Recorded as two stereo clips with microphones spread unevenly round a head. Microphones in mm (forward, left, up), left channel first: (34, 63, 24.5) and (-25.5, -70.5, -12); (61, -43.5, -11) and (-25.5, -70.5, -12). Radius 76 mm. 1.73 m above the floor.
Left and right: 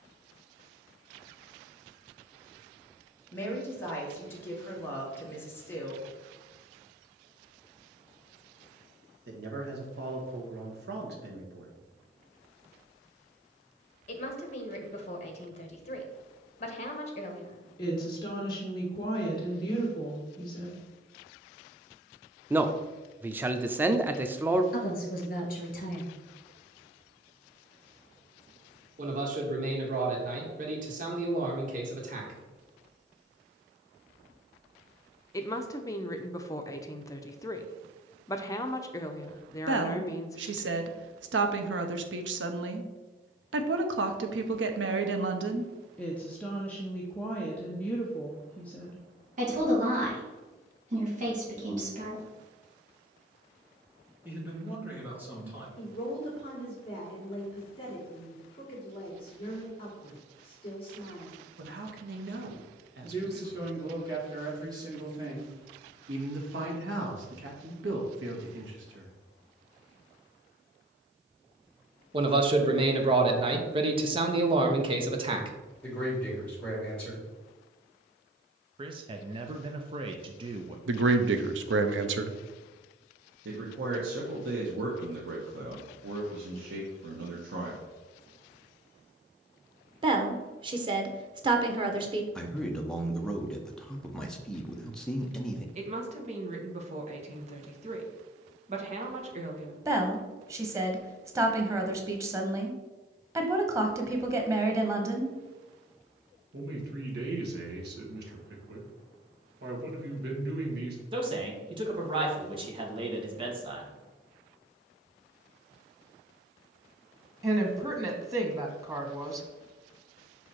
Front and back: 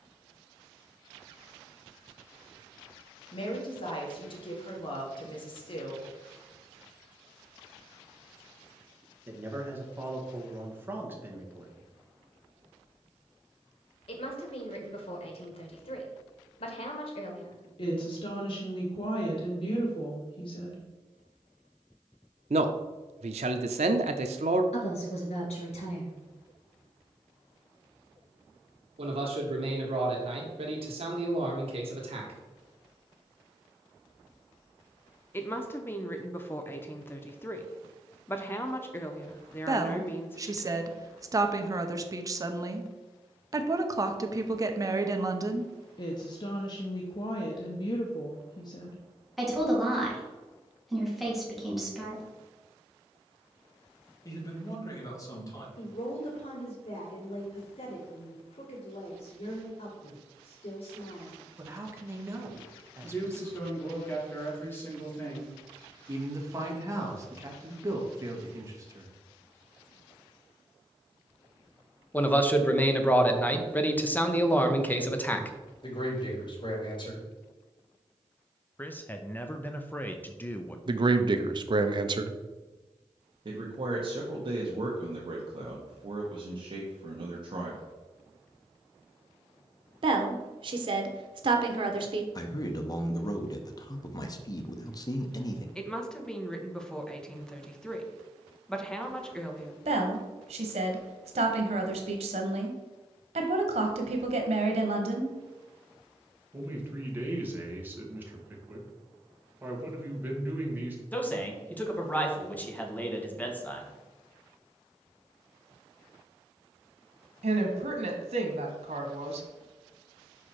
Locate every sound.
3.3 s a woman speaking: 10° right, 2.0 m
9.3 s a man speaking: 95° right, 1.8 m
14.1 s a woman speaking: 30° left, 1.4 m
17.8 s a woman speaking: 15° left, 1.3 m
22.5 s a man speaking: 170° left, 0.5 m
24.7 s a woman speaking: 35° left, 2.5 m
29.0 s a man speaking: 155° right, 1.5 m
35.3 s a woman speaking: 65° left, 0.6 m
39.7 s a woman speaking: 115° right, 0.9 m
46.0 s a woman speaking: straight ahead, 0.8 m
49.4 s a woman speaking: 75° right, 3 m
54.2 s a man speaking: 35° right, 2.5 m
55.8 s a woman speaking: 10° left, 2.5 m
61.6 s a man speaking: 100° right, 1.6 m
63.0 s a man speaking: 45° right, 3 m
66.1 s a man speaking: 110° right, 1.8 m
72.1 s a man speaking: 50° right, 1.0 m
75.8 s a man speaking: 15° right, 3 m
78.8 s a man speaking: 50° right, 0.6 m
80.9 s a man speaking: 130° right, 0.7 m
83.5 s a man speaking: 130° right, 1.1 m
90.0 s a woman speaking: straight behind, 0.9 m
92.3 s a man speaking: 5° right, 0.8 m
95.8 s a woman speaking: 65° right, 1.3 m
99.8 s a woman speaking: 175° left, 1.1 m
106.5 s a man speaking: 95° right, 2.0 m
111.1 s a man speaking: 55° right, 1.6 m
117.4 s a woman speaking: 175° left, 1.3 m